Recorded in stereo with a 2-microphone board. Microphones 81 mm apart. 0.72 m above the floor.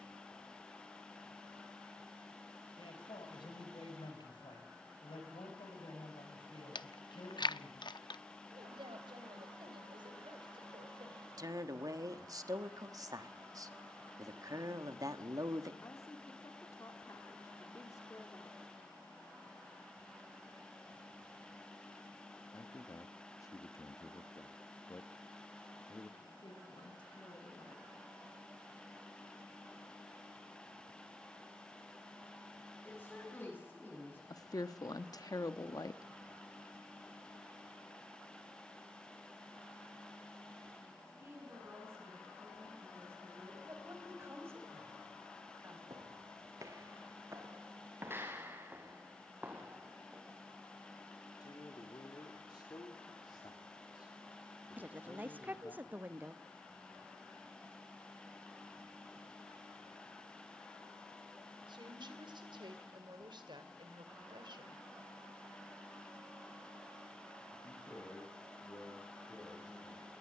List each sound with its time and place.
2.8 s a man speaking: 80° left, 5 m
6.8 s chewing: 70° left (ahead or behind), 0.6 m
8.5 s a woman speaking: 80° right, 4.5 m
11.4 s a woman speaking: 50° right (ahead or behind), 1.4 m
15.8 s a woman speaking: 45° left (ahead or behind), 2.5 m
22.5 s a man speaking: 40° left (ahead or behind), 0.9 m
26.2 s a woman speaking: 75° left (ahead or behind), 6 m
32.8 s a woman speaking: 25° left (ahead or behind), 8.5 m
34.3 s a woman speaking: 50° left (ahead or behind), 1.1 m
41.2 s a woman speaking: 30° right (ahead or behind), 9 m
43.7 s a woman speaking: 30° right (ahead or behind), 5.5 m
45.9 s footsteps: 55° right (ahead or behind), 1.9 m; by 50.2 s 20° right (ahead or behind), 5 m
51.4 s a woman speaking: 60° left (ahead or behind), 2 m
54.8 s a woman speaking: 25° right (ahead or behind), 0.6 m
61.7 s a woman speaking: 75° right (ahead or behind), 2.5 m
67.5 s a man speaking: 35° left (ahead or behind), 6.5 m